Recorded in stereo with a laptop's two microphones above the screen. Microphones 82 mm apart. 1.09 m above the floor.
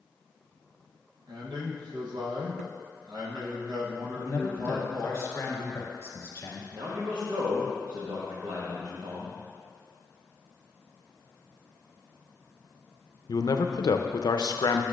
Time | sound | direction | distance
1.3 | a man speaking | 60° right (ahead or behind) | 0.8 m
4.2 | a man speaking | 35° left (ahead or behind) | 1.8 m
6.7 | a man speaking | 60° right (ahead or behind) | 1.1 m
13.3 | a man speaking | 65° left (ahead or behind) | 0.5 m